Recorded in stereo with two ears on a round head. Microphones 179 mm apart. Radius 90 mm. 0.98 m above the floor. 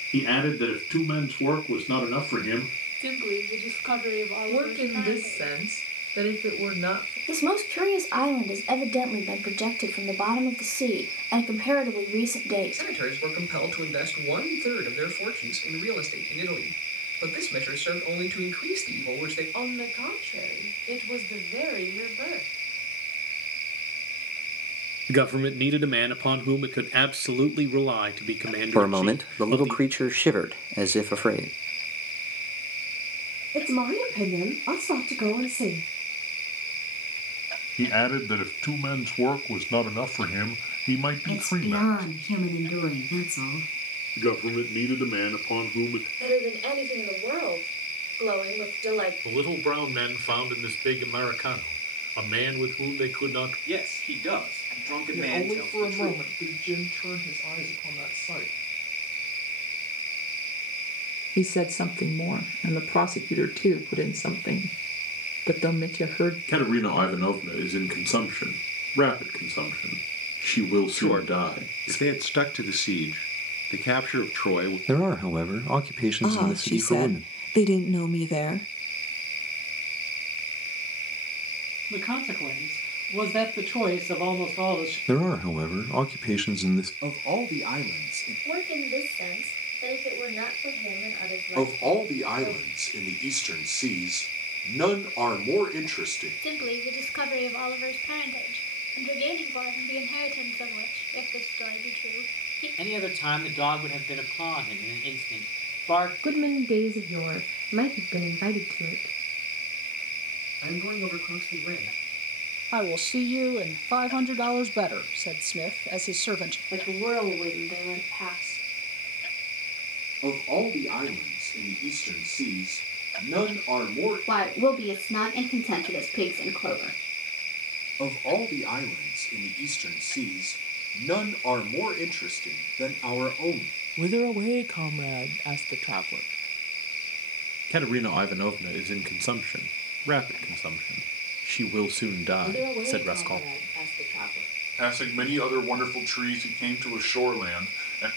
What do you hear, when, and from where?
0.1 s a man speaking: 55° left (ahead or behind), 1.9 m
3.0 s a woman speaking: 50° right (ahead or behind), 6.5 m
4.5 s a woman speaking: 75° right (ahead or behind), 1.7 m
7.3 s a woman speaking: 15° right (ahead or behind), 2 m
12.7 s a man speaking: 65° right (ahead or behind), 6.5 m
19.5 s a woman speaking: 55° right (ahead or behind), 4 m
25.1 s a man speaking: 50° right (ahead or behind), 0.6 m
28.8 s a man speaking: 10° right (ahead or behind), 0.5 m
33.5 s a woman speaking: 25° right (ahead or behind), 1.5 m
37.8 s a man speaking: 20° left (ahead or behind), 0.9 m
41.3 s a woman speaking: 75° left (ahead or behind), 1.4 m
44.2 s a man speaking: 75° left (ahead or behind), 1.4 m
46.2 s a woman speaking: 40° right (ahead or behind), 3.5 m
49.2 s a man speaking: 80° right, 1.9 m
53.7 s a man speaking: 40° right (ahead or behind), 6.5 m
55.1 s a woman speaking: 10° left (ahead or behind), 3.5 m
61.4 s a woman speaking: 45° left (ahead or behind), 0.9 m
66.5 s a man speaking: 55° left (ahead or behind), 1.5 m
71.0 s a man speaking: 65° left (ahead or behind), 1.0 m
74.9 s a man speaking: 5° right (ahead or behind), 0.7 m
76.2 s a woman speaking: 30° left (ahead or behind), 0.7 m
81.9 s a man speaking: 5° right (ahead or behind), 2 m
85.1 s a man speaking: centre (ahead or behind), 0.7 m
87.0 s a man speaking: 35° right (ahead or behind), 1.0 m
88.5 s a woman speaking: 40° right (ahead or behind), 6.5 m
91.5 s a man speaking: 5° right (ahead or behind), 2.5 m
96.4 s a woman speaking: 65° left (ahead or behind), 1.9 m
102.8 s a man speaking: 25° left (ahead or behind), 2 m
106.2 s a woman speaking: 50° right (ahead or behind), 0.9 m
110.6 s a man speaking: 75° right (ahead or behind), 4.5 m
112.7 s a woman speaking: 25° right (ahead or behind), 0.7 m
116.7 s a woman speaking: 5° right (ahead or behind), 2.5 m
120.2 s a man speaking: 35° right (ahead or behind), 2.5 m
124.3 s a woman speaking: 30° left (ahead or behind), 1.9 m
128.0 s a man speaking: 25° left (ahead or behind), 1.9 m
134.0 s a woman speaking: 35° right (ahead or behind), 0.5 m
137.7 s a man speaking: 50° right (ahead or behind), 0.6 m
142.4 s a woman speaking: 30° right (ahead or behind), 4 m
144.8 s a man speaking: 15° right (ahead or behind), 4.5 m